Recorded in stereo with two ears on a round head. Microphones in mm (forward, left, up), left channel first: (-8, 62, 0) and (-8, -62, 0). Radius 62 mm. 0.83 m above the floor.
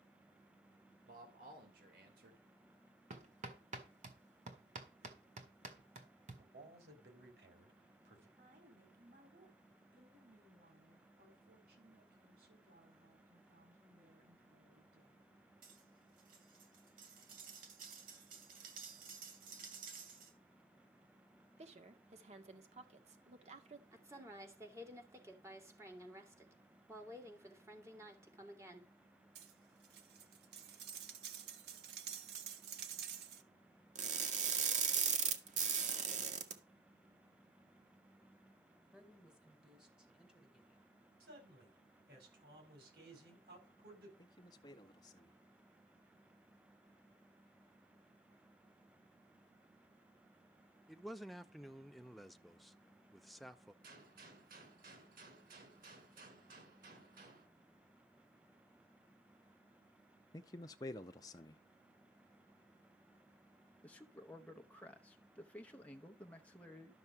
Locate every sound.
1.1 s a man speaking: 65° right (ahead or behind), 3 m; by 2.4 s 80° right, 3 m
3.1 s hammering: 55° right (ahead or behind), 1.9 m
6.4 s a man speaking: 80° right, 3 m
8.4 s a woman speaking: 60° right (ahead or behind), 3 m
9.9 s a woman speaking: 75° right (ahead or behind), 9 m
15.6 s cutlery clinking: 65° right (ahead or behind), 3.5 m
21.6 s a woman speaking: 50° right (ahead or behind), 1.7 m
23.9 s a woman speaking: 20° right (ahead or behind), 3 m
29.4 s cutlery clinking: 85° right, 1.1 m
34.0 s crushing: 55° right (ahead or behind), 1.6 m
38.9 s a woman speaking: 5° right (ahead or behind), 3 m
41.2 s a man speaking: 80° right, 6 m
44.2 s a man speaking: 30° left (ahead or behind), 1.6 m
50.9 s a man speaking: centre (ahead or behind), 0.6 m
53.8 s a gunshot: 65° right (ahead or behind), 3 m
60.3 s a man speaking: 25° left (ahead or behind), 0.5 m
63.8 s a man speaking: 10° left (ahead or behind), 0.8 m